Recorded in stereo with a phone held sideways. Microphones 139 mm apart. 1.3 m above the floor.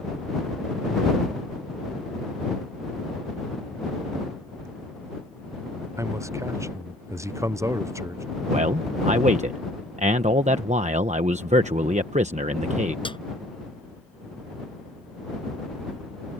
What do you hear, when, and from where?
6.0 s a man speaking: 20° right (ahead or behind)
8.5 s a man speaking: 55° right (ahead or behind)
13.1 s a snare drum: 35° left (ahead or behind)